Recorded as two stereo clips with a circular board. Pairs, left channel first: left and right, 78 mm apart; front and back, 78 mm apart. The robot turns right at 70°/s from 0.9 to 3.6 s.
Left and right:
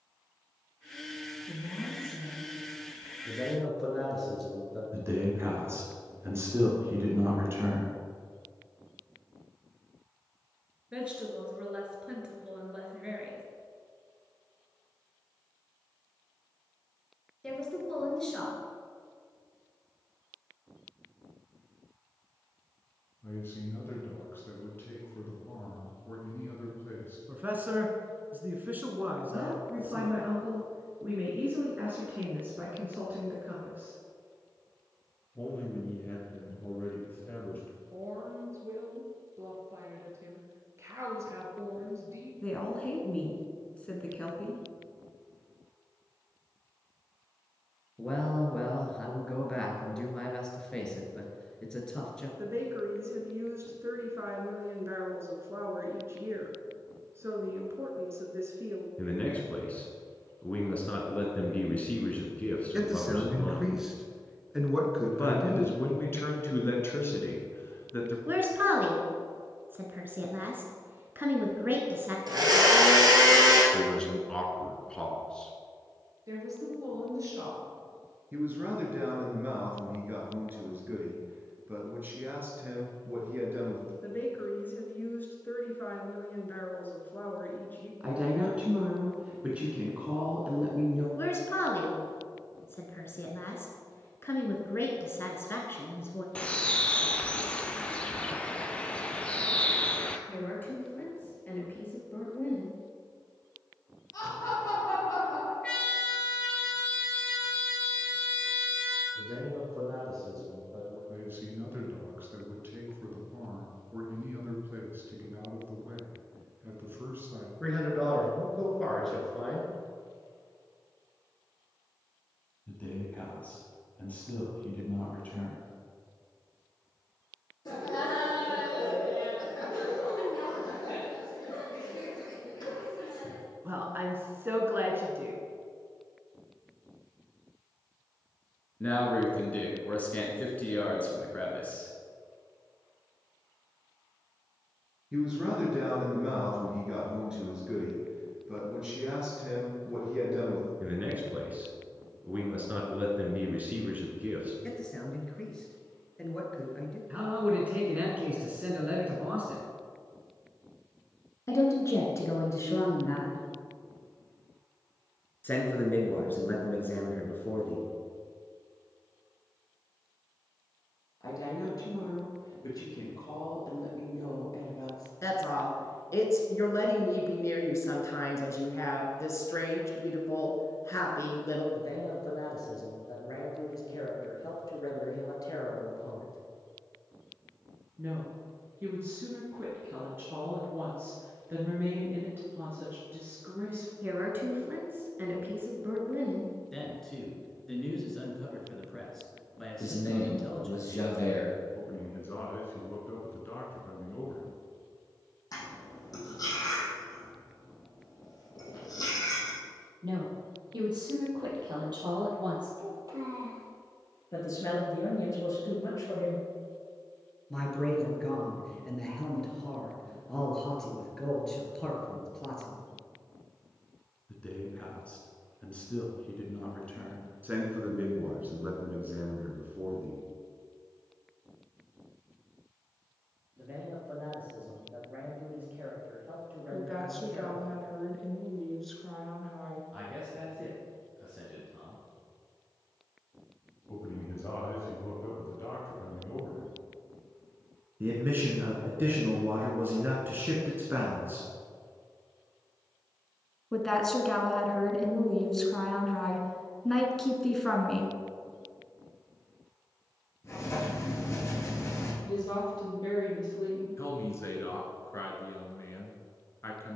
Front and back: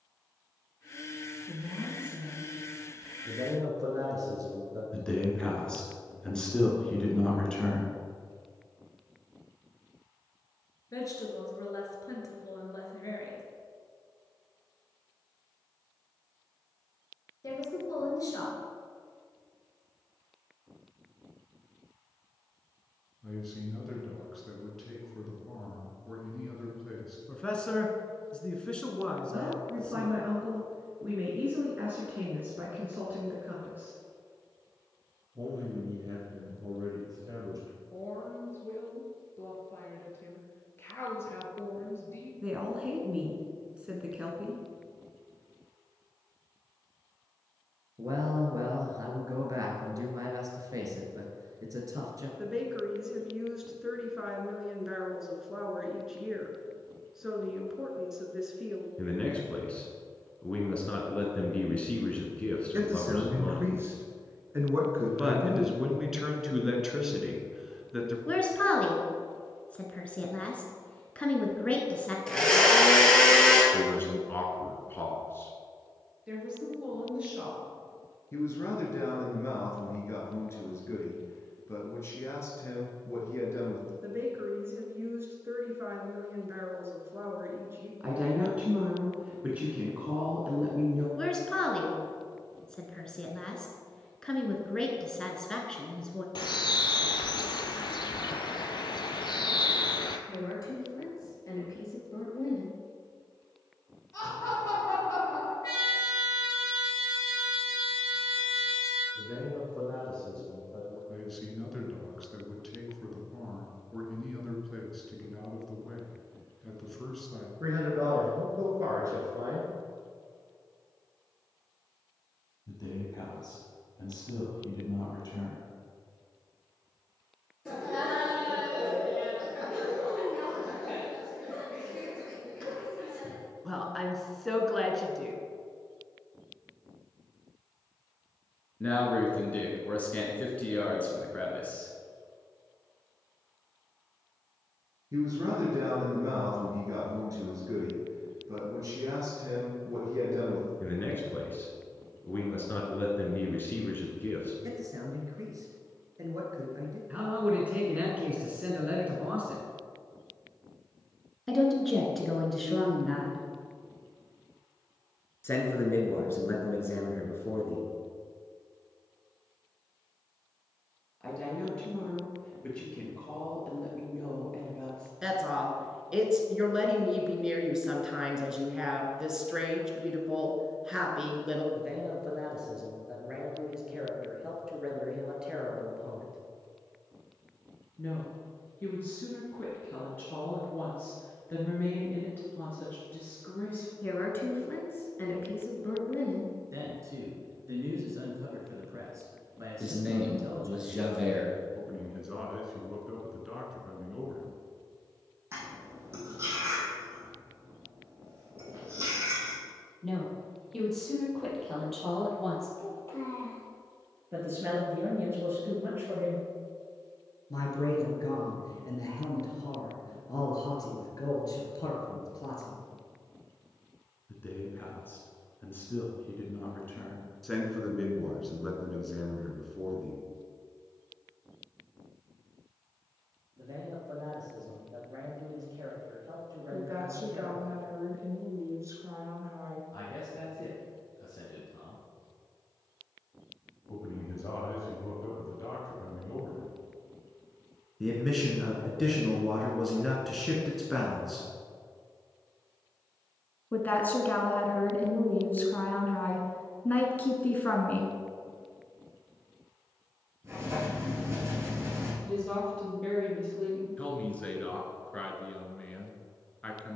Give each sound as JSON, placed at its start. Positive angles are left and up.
{"t": 1.5, "sound": "a woman speaking", "azimuth_deg": 75, "distance_m": 1.6}
{"t": 3.2, "sound": "a man speaking", "azimuth_deg": 150, "distance_m": 2.0}
{"t": 4.9, "sound": "a man speaking", "azimuth_deg": -70, "distance_m": 1.9}
{"t": 10.9, "sound": "a woman speaking", "azimuth_deg": -15, "distance_m": 1.6}
{"t": 17.4, "sound": "a woman speaking", "azimuth_deg": 10, "distance_m": 2.0}
{"t": 23.2, "sound": "a man speaking", "azimuth_deg": 85, "distance_m": 1.8}
{"t": 27.3, "sound": "a man speaking", "azimuth_deg": -60, "distance_m": 1.1}
{"t": 29.3, "sound": "a woman speaking", "azimuth_deg": -135, "distance_m": 1.4}
{"t": 35.4, "sound": "a man speaking", "azimuth_deg": 155, "distance_m": 2.0}
{"t": 37.9, "sound": "a woman speaking", "azimuth_deg": -50, "distance_m": 1.8}
{"t": 42.4, "sound": "a woman speaking", "azimuth_deg": 130, "distance_m": 1.3}
{"t": 48.0, "sound": "a man speaking", "azimuth_deg": 165, "distance_m": 1.5}
{"t": 52.4, "sound": "a woman speaking", "azimuth_deg": -100, "distance_m": 1.3}
{"t": 59.0, "sound": "a man speaking", "azimuth_deg": 50, "distance_m": 1.1}
{"t": 62.7, "sound": "a man speaking", "azimuth_deg": -170, "distance_m": 1.3}
{"t": 65.2, "sound": "a man speaking", "azimuth_deg": 100, "distance_m": 1.2}
{"t": 68.3, "sound": "a woman speaking", "azimuth_deg": -60, "distance_m": 1.2}
{"t": 72.3, "sound": "a blender", "azimuth_deg": -80, "distance_m": 1.6}
{"t": 73.7, "sound": "a man speaking", "azimuth_deg": 20, "distance_m": 1.1}
{"t": 76.3, "sound": "a woman speaking", "azimuth_deg": -105, "distance_m": 2.5}
{"t": 78.3, "sound": "a man speaking", "azimuth_deg": -40, "distance_m": 1.7}
{"t": 84.0, "sound": "a woman speaking", "azimuth_deg": 140, "distance_m": 1.3}
{"t": 88.0, "sound": "a woman speaking", "azimuth_deg": -140, "distance_m": 1.4}
{"t": 91.2, "sound": "a woman speaking", "azimuth_deg": 75, "distance_m": 1.3}
{"t": 96.3, "sound": "a bird", "azimuth_deg": 15, "distance_m": 0.6}
{"t": 100.3, "sound": "a woman speaking", "azimuth_deg": 30, "distance_m": 2.5}
{"t": 104.1, "sound": "laughter", "azimuth_deg": 60, "distance_m": 3.0}
{"t": 105.6, "sound": "a trumpet", "azimuth_deg": 15, "distance_m": 2.5}
{"t": 109.2, "sound": "a man speaking", "azimuth_deg": -70, "distance_m": 2.5}
{"t": 111.1, "sound": "a man speaking", "azimuth_deg": -85, "distance_m": 1.5}
{"t": 117.6, "sound": "a man speaking", "azimuth_deg": 175, "distance_m": 2.0}
{"t": 122.7, "sound": "a man speaking", "azimuth_deg": 20, "distance_m": 2.5}
{"t": 127.7, "sound": "laughter", "azimuth_deg": 80, "distance_m": 2.5}
{"t": 133.7, "sound": "a woman speaking", "azimuth_deg": -85, "distance_m": 1.2}
{"t": 138.8, "sound": "a man speaking", "azimuth_deg": 45, "distance_m": 1.5}
{"t": 145.1, "sound": "a man speaking", "azimuth_deg": -165, "distance_m": 2.0}
{"t": 150.8, "sound": "a man speaking", "azimuth_deg": -40, "distance_m": 1.6}
{"t": 154.6, "sound": "a man speaking", "azimuth_deg": 165, "distance_m": 1.5}
{"t": 157.1, "sound": "a man speaking", "azimuth_deg": -135, "distance_m": 1.2}
{"t": 161.5, "sound": "a woman speaking", "azimuth_deg": 90, "distance_m": 1.3}
{"t": 165.4, "sound": "a man speaking", "azimuth_deg": 40, "distance_m": 1.5}
{"t": 171.2, "sound": "a woman speaking", "azimuth_deg": 75, "distance_m": 3.0}
{"t": 175.2, "sound": "a woman speaking", "azimuth_deg": 105, "distance_m": 1.4}
{"t": 181.7, "sound": "a man speaking", "azimuth_deg": 100, "distance_m": 1.9}
{"t": 188.0, "sound": "a woman speaking", "azimuth_deg": -50, "distance_m": 1.8}
{"t": 194.0, "sound": "a woman speaking", "azimuth_deg": -45, "distance_m": 1.6}
{"t": 196.7, "sound": "a man speaking", "azimuth_deg": 170, "distance_m": 1.8}
{"t": 199.8, "sound": "a man speaking", "azimuth_deg": 105, "distance_m": 2.0}
{"t": 201.8, "sound": "a man speaking", "azimuth_deg": 105, "distance_m": 1.3}
{"t": 205.5, "sound": "cutlery clinking", "azimuth_deg": 125, "distance_m": 3.0}
{"t": 210.0, "sound": "a woman speaking", "azimuth_deg": -85, "distance_m": 3.0}
{"t": 212.8, "sound": "a child speaking", "azimuth_deg": -50, "distance_m": 2.0}
{"t": 214.3, "sound": "a woman speaking", "azimuth_deg": 125, "distance_m": 3.0}
{"t": 217.5, "sound": "a man speaking", "azimuth_deg": 10, "distance_m": 2.0}
{"t": 224.3, "sound": "a man speaking", "azimuth_deg": 30, "distance_m": 1.6}
{"t": 227.4, "sound": "a man speaking", "azimuth_deg": -85, "distance_m": 1.5}
{"t": 233.6, "sound": "a man speaking", "azimuth_deg": -155, "distance_m": 3.0}
{"t": 236.7, "sound": "a woman speaking", "azimuth_deg": 175, "distance_m": 1.3}
{"t": 239.9, "sound": "a man speaking", "azimuth_deg": -15, "distance_m": 1.7}
{"t": 243.9, "sound": "a man speaking", "azimuth_deg": 40, "distance_m": 2.5}
{"t": 248.0, "sound": "a man speaking", "azimuth_deg": -90, "distance_m": 1.2}
{"t": 253.7, "sound": "a woman speaking", "azimuth_deg": 10, "distance_m": 1.1}
{"t": 260.4, "sound": "writing", "azimuth_deg": 135, "distance_m": 2.5}
{"t": 262.2, "sound": "a woman speaking", "azimuth_deg": 80, "distance_m": 3.0}
{"t": 264.0, "sound": "a man speaking", "azimuth_deg": 65, "distance_m": 1.3}